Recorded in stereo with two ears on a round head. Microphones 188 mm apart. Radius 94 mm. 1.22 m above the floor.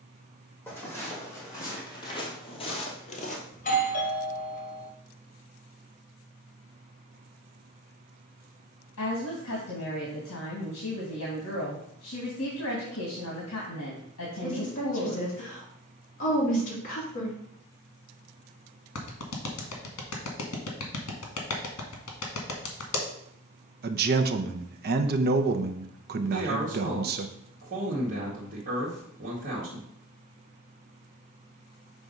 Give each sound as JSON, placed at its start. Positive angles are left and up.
{"t": 0.7, "sound": "footsteps", "side_deg": 10, "distance_m": 3.0}
{"t": 3.5, "sound": "a doorbell", "side_deg": 40, "distance_m": 1.4}
{"t": 9.0, "sound": "a woman speaking", "side_deg": 75, "distance_m": 1.7}
{"t": 14.4, "sound": "a woman speaking", "side_deg": 35, "distance_m": 3.0}
{"t": 18.9, "sound": "a clap", "side_deg": 85, "distance_m": 1.5}
{"t": 23.8, "sound": "a man speaking", "side_deg": -50, "distance_m": 0.7}
{"t": 26.3, "sound": "a man speaking", "side_deg": -45, "distance_m": 1.9}